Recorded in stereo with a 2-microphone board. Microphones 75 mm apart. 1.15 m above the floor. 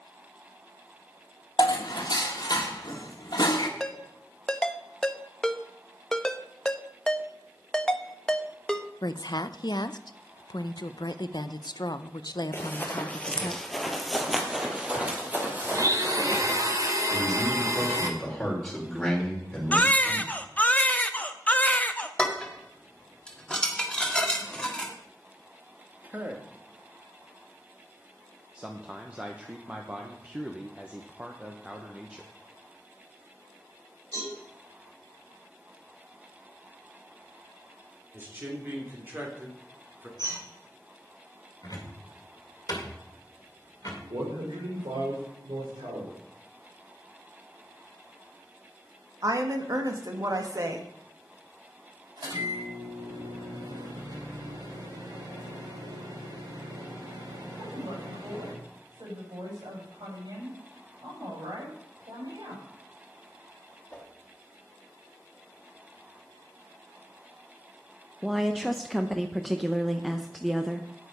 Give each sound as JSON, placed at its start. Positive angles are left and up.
{"t": 1.6, "sound": "dishes clattering", "side_deg": 60, "distance_m": 1.5}
{"t": 3.8, "sound": "a ringtone", "side_deg": 10, "distance_m": 0.8}
{"t": 9.0, "sound": "a woman speaking", "side_deg": 65, "distance_m": 0.5}
{"t": 12.5, "sound": "running footsteps", "side_deg": 30, "distance_m": 1.7}
{"t": 15.7, "sound": "a blender", "side_deg": -45, "distance_m": 1.3}
{"t": 17.1, "sound": "a man speaking", "side_deg": 5, "distance_m": 3.5}
{"t": 19.7, "sound": "a baby crying", "side_deg": 20, "distance_m": 0.6}
{"t": 22.2, "sound": "dishes clattering", "side_deg": 15, "distance_m": 1.9}
{"t": 26.0, "sound": "a man speaking", "side_deg": -25, "distance_m": 1.6}
{"t": 28.6, "sound": "a man speaking", "side_deg": -15, "distance_m": 0.9}
{"t": 34.1, "sound": "a cowbell", "side_deg": -55, "distance_m": 7.0}
{"t": 38.1, "sound": "a man speaking", "side_deg": -25, "distance_m": 2.5}
{"t": 40.2, "sound": "a bird", "side_deg": -65, "distance_m": 7.0}
{"t": 41.6, "sound": "a cupboard door", "side_deg": 50, "distance_m": 2.0}
{"t": 44.1, "sound": "a man speaking", "side_deg": -80, "distance_m": 4.0}
{"t": 49.2, "sound": "a woman speaking", "side_deg": -45, "distance_m": 1.5}
{"t": 52.2, "sound": "a microwave", "side_deg": -65, "distance_m": 7.5}
{"t": 57.5, "sound": "a woman speaking", "side_deg": -70, "distance_m": 6.5}
{"t": 63.9, "sound": "a whoosh", "side_deg": 20, "distance_m": 2.5}
{"t": 68.2, "sound": "a woman speaking", "side_deg": -5, "distance_m": 0.6}